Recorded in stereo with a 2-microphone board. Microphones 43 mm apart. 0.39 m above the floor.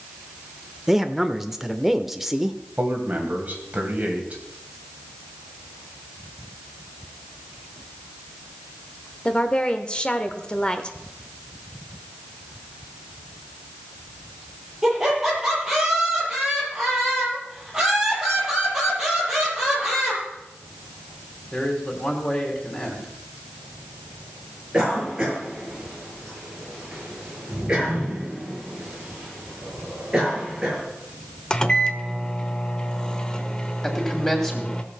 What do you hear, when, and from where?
0.9 s a man speaking: 10° right (ahead or behind), 0.8 m
2.8 s a man speaking: 35° right (ahead or behind), 2.5 m
9.2 s a woman speaking: 20° left (ahead or behind), 1.0 m
14.8 s laughter: 15° right (ahead or behind), 8.5 m
21.5 s a man speaking: 25° left (ahead or behind), 2.5 m
24.7 s a cough: 20° right (ahead or behind), 8 m
31.5 s a microwave: 15° left (ahead or behind), 0.9 m
33.8 s a man speaking: 10° left (ahead or behind), 2.5 m